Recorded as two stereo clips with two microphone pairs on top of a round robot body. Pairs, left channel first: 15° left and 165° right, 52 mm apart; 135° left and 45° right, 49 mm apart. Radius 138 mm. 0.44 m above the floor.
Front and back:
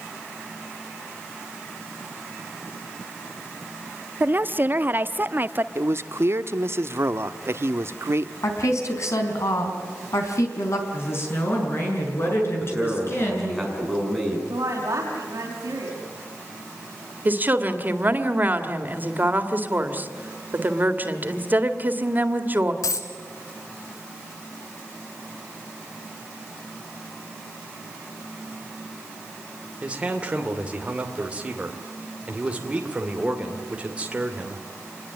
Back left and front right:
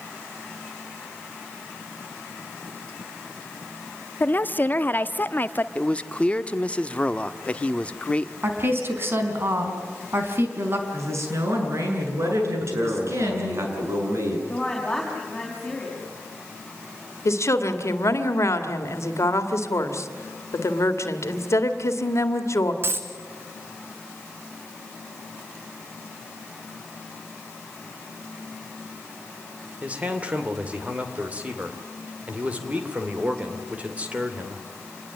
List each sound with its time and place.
4.2 s a woman speaking: 175° left, 0.9 m
5.8 s a man speaking: 160° right, 1.1 m
8.4 s a woman speaking: 5° right, 4.5 m
10.9 s a woman speaking: 25° right, 8 m
12.6 s a man speaking: 70° right, 6.5 m
14.5 s a woman speaking: 145° right, 5 m
17.2 s a woman speaking: 145° left, 2 m
22.8 s a dropped coin: straight ahead, 1.0 m
29.8 s a man speaking: 100° right, 2.5 m